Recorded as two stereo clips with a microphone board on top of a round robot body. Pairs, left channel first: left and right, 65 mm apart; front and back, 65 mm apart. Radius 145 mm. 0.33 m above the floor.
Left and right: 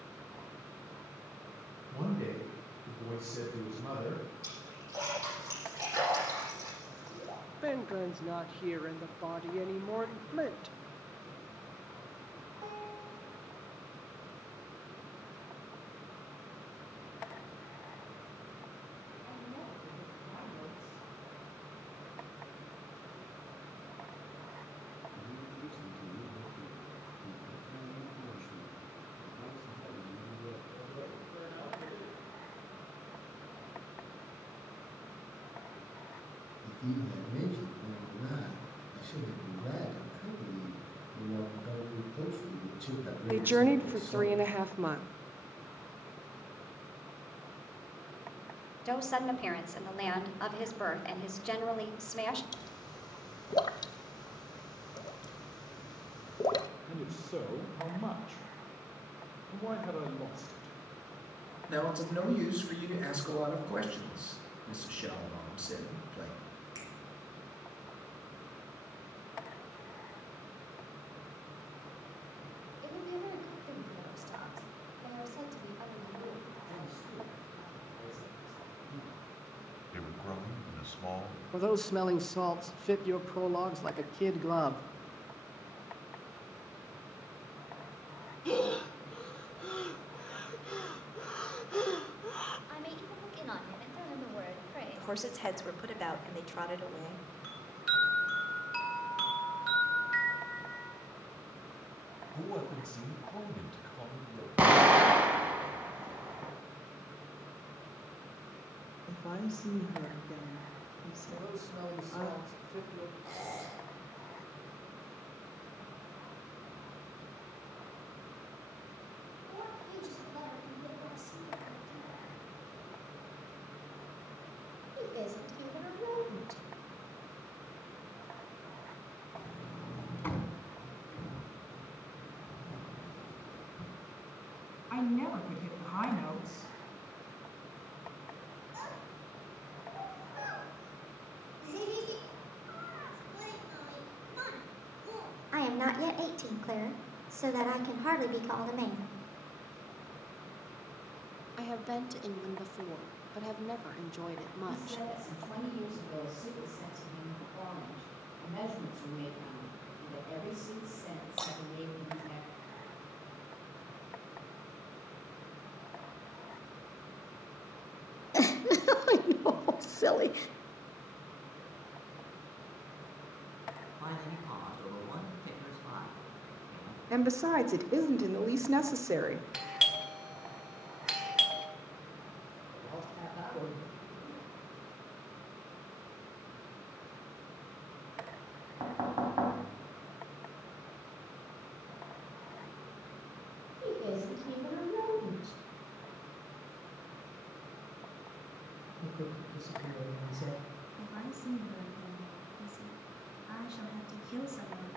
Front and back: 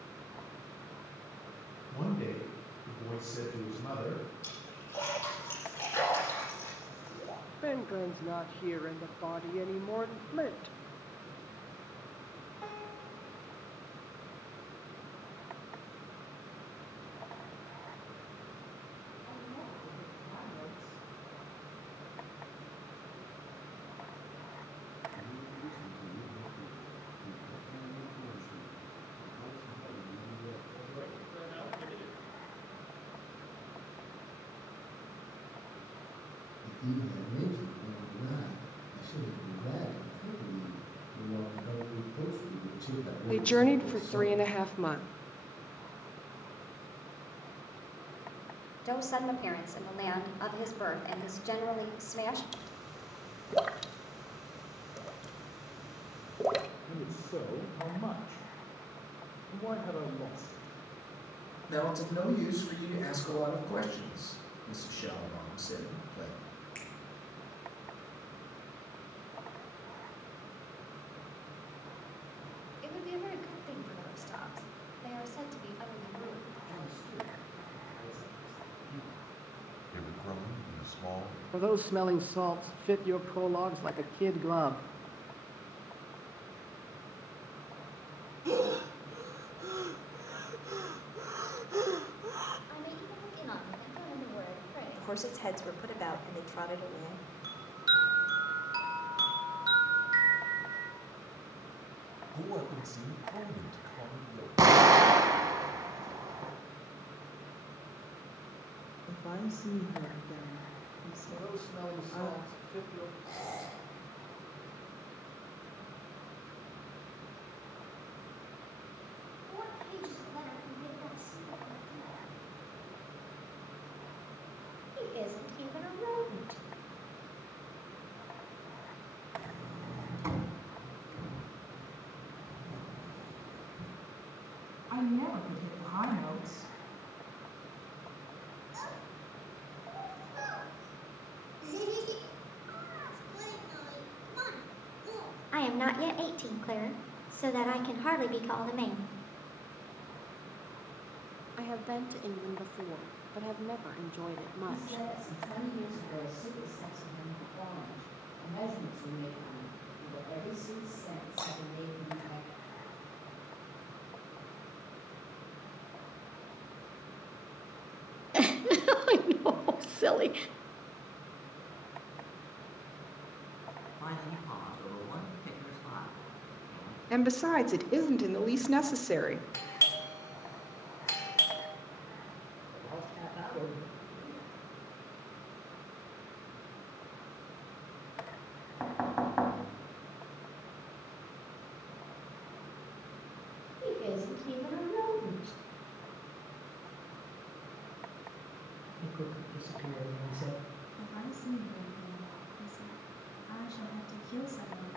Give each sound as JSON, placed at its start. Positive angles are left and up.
{"t": 1.9, "sound": "a man speaking", "azimuth_deg": -40, "distance_m": 3.5}
{"t": 4.4, "sound": "a splash", "azimuth_deg": -45, "distance_m": 8.5}
{"t": 7.6, "sound": "a woman speaking", "azimuth_deg": -25, "distance_m": 0.9}
{"t": 12.6, "sound": "a piano", "azimuth_deg": -75, "distance_m": 3.5}
{"t": 19.2, "sound": "a woman speaking", "azimuth_deg": -25, "distance_m": 9.0}
{"t": 25.1, "sound": "a man speaking", "azimuth_deg": 10, "distance_m": 7.0}
{"t": 30.7, "sound": "a man speaking", "azimuth_deg": -100, "distance_m": 6.5}
{"t": 36.6, "sound": "a man speaking", "azimuth_deg": 0, "distance_m": 7.0}
{"t": 43.3, "sound": "a woman speaking", "azimuth_deg": -55, "distance_m": 1.0}
{"t": 48.9, "sound": "a woman speaking", "azimuth_deg": 10, "distance_m": 2.0}
{"t": 52.5, "sound": "a pop", "azimuth_deg": 95, "distance_m": 0.7}
{"t": 56.9, "sound": "a man speaking", "azimuth_deg": -5, "distance_m": 1.7}
{"t": 61.7, "sound": "a man speaking", "azimuth_deg": -20, "distance_m": 5.0}
{"t": 66.8, "sound": "a finger snap", "azimuth_deg": -70, "distance_m": 6.0}
{"t": 72.8, "sound": "a woman speaking", "azimuth_deg": -85, "distance_m": 2.5}
{"t": 76.7, "sound": "a man speaking", "azimuth_deg": -120, "distance_m": 5.5}
{"t": 79.9, "sound": "a man speaking", "azimuth_deg": 20, "distance_m": 2.5}
{"t": 81.5, "sound": "a man speaking", "azimuth_deg": 170, "distance_m": 0.9}
{"t": 88.5, "sound": "breathing", "azimuth_deg": 160, "distance_m": 0.9}
{"t": 92.7, "sound": "a woman speaking", "azimuth_deg": -5, "distance_m": 2.5}
{"t": 95.0, "sound": "a woman speaking", "azimuth_deg": 0, "distance_m": 1.9}
{"t": 97.4, "sound": "a chime", "azimuth_deg": 180, "distance_m": 3.5}
{"t": 102.3, "sound": "a man speaking", "azimuth_deg": 165, "distance_m": 2.5}
{"t": 104.6, "sound": "an explosion", "azimuth_deg": -155, "distance_m": 1.4}
{"t": 109.1, "sound": "a woman speaking", "azimuth_deg": 20, "distance_m": 1.3}
{"t": 111.3, "sound": "a man speaking", "azimuth_deg": -70, "distance_m": 3.0}
{"t": 113.2, "sound": "a squeak", "azimuth_deg": -10, "distance_m": 9.5}
{"t": 119.5, "sound": "a woman speaking", "azimuth_deg": -115, "distance_m": 4.5}
{"t": 125.0, "sound": "a woman speaking", "azimuth_deg": -125, "distance_m": 2.5}
{"t": 129.3, "sound": "a sliding door", "azimuth_deg": 150, "distance_m": 2.0}
{"t": 134.9, "sound": "a woman speaking", "azimuth_deg": 175, "distance_m": 4.0}
{"t": 138.7, "sound": "a child speaking", "azimuth_deg": -150, "distance_m": 3.5}
{"t": 145.5, "sound": "a woman speaking", "azimuth_deg": -55, "distance_m": 2.0}
{"t": 151.6, "sound": "a woman speaking", "azimuth_deg": 175, "distance_m": 1.1}
{"t": 154.7, "sound": "a woman speaking", "azimuth_deg": -15, "distance_m": 5.5}
{"t": 161.4, "sound": "breaking glass", "azimuth_deg": 10, "distance_m": 9.5}
{"t": 168.3, "sound": "a giggle", "azimuth_deg": 110, "distance_m": 0.8}
{"t": 174.0, "sound": "a man speaking", "azimuth_deg": -45, "distance_m": 3.5}
{"t": 177.1, "sound": "a woman speaking", "azimuth_deg": -85, "distance_m": 1.3}
{"t": 179.5, "sound": "a doorbell", "azimuth_deg": -15, "distance_m": 2.0}
{"t": 182.7, "sound": "a man speaking", "azimuth_deg": -120, "distance_m": 7.5}
{"t": 188.8, "sound": "knocking", "azimuth_deg": -85, "distance_m": 3.0}
{"t": 193.8, "sound": "a woman speaking", "azimuth_deg": -65, "distance_m": 3.5}
{"t": 199.0, "sound": "a man speaking", "azimuth_deg": -115, "distance_m": 5.5}
{"t": 201.0, "sound": "a woman speaking", "azimuth_deg": -10, "distance_m": 4.0}